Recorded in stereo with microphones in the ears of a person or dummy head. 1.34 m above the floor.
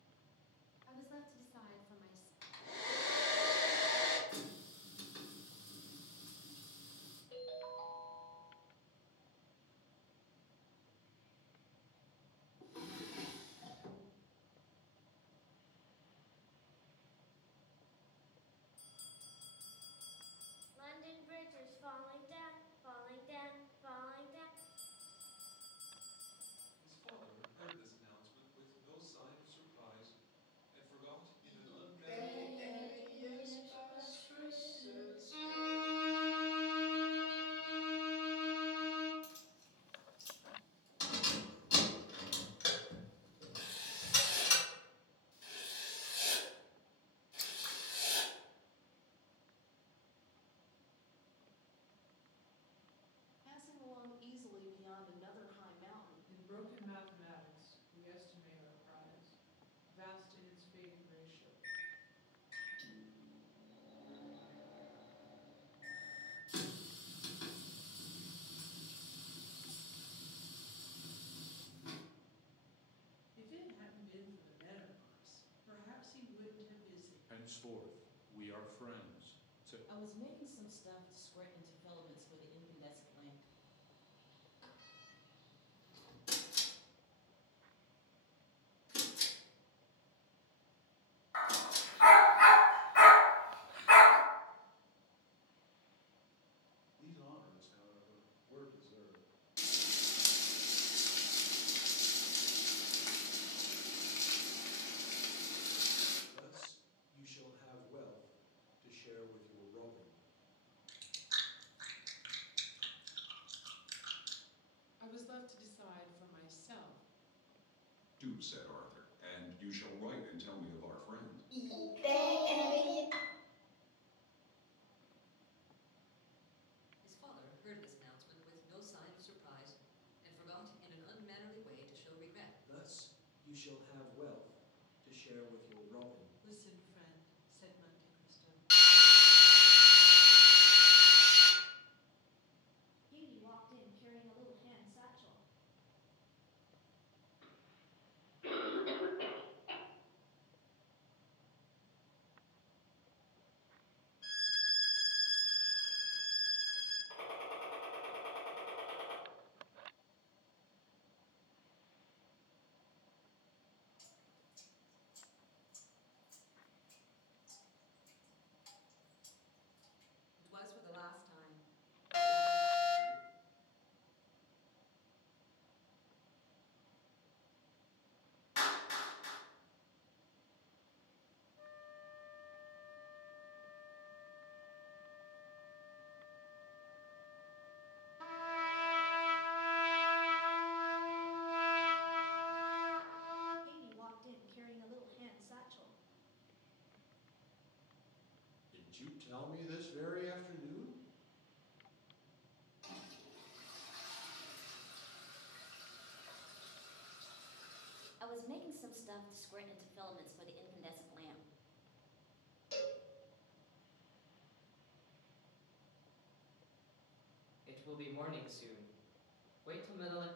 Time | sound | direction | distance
0.9 | a woman speaking | 50° left (ahead or behind) | 0.9 m
2.4 | a hair dryer | 55° left (ahead or behind) | 0.9 m
4.3 | a running tap | 55° left (ahead or behind) | 1.9 m
7.3 | a ringtone | 55° left (ahead or behind) | 1.8 m
12.6 | a drawer | 65° left (ahead or behind) | 1.0 m
18.8 | a bell | 70° left (ahead or behind) | 1.7 m
20.8 | singing | 5° right (ahead or behind) | 0.7 m
24.6 | a bell | 65° left (ahead or behind) | 1.7 m
26.8 | a man speaking | 65° left (ahead or behind) | 2.0 m
31.4 | singing | 90° left | 1.4 m
35.3 | a violin | 85° left | 1.6 m
39.2 | keys jangling | 70° left (ahead or behind) | 1.8 m
43.5 | writing | 80° left | 1.4 m
47.4 | scissors | 50° left (ahead or behind) | 0.6 m
53.5 | a woman speaking | 20° left (ahead or behind) | 0.7 m
56.3 | a woman speaking | 60° left (ahead or behind) | 1.7 m
61.6 | a microwave | 35° left (ahead or behind) | 1.0 m
66.5 | a running tap | 70° left (ahead or behind) | 1.8 m
73.4 | a woman speaking | 50° left (ahead or behind) | 0.9 m
77.3 | a man speaking | 10° left (ahead or behind) | 0.5 m
79.9 | a woman speaking | 65° left (ahead or behind) | 0.7 m
83.4 | a sliding door | 25° left (ahead or behind) | 0.8 m
86.3 | a camera shutter | 70° left (ahead or behind) | 1.7 m
91.3 | a dog barking | 60° left (ahead or behind) | 1.9 m
97.0 | a man speaking | 80° left | 1.7 m
99.6 | frying | 25° left (ahead or behind) | 0.6 m
106.3 | a man speaking | 40° left (ahead or behind) | 0.8 m
110.9 | chewing | 15° right (ahead or behind) | 0.8 m
115.0 | a woman speaking | 55° left (ahead or behind) | 0.9 m
118.2 | a man speaking | 70° left (ahead or behind) | 1.3 m
121.5 | singing | 20° left (ahead or behind) | 0.9 m
123.1 | a piano | 50° right (ahead or behind) | 0.7 m
127.0 | a man speaking | 60° left (ahead or behind) | 1.1 m
132.6 | a man speaking | 75° left (ahead or behind) | 1.3 m
136.4 | a woman speaking | 35° left (ahead or behind) | 0.9 m
138.7 | a drill | 60° left (ahead or behind) | 1.2 m
143.1 | a woman speaking | 15° left (ahead or behind) | 0.6 m
147.4 | a cough | 70° left (ahead or behind) | 1.9 m
154.2 | a violin | 80° left | 1.4 m
157.1 | a gunshot | 70° left (ahead or behind) | 1.5 m
164.0 | dripping | 45° left (ahead or behind) | 1.3 m
170.4 | a woman speaking | 65° left (ahead or behind) | 0.9 m
172.1 | an alarm | 85° left | 0.7 m
178.6 | a clap | 45° left (ahead or behind) | 1.7 m
181.6 | a flute | 45° left (ahead or behind) | 0.8 m
188.2 | a trumpet | 10° right (ahead or behind) | 0.6 m
193.7 | a woman speaking | 10° right (ahead or behind) | 0.7 m
198.7 | a man speaking | 50° left (ahead or behind) | 1.5 m
202.8 | a toilet flushing | 60° left (ahead or behind) | 1.4 m
208.2 | a woman speaking | 10° right (ahead or behind) | 0.5 m
212.7 | a cowbell | 35° left (ahead or behind) | 1.4 m
217.7 | a man speaking | 45° left (ahead or behind) | 1.4 m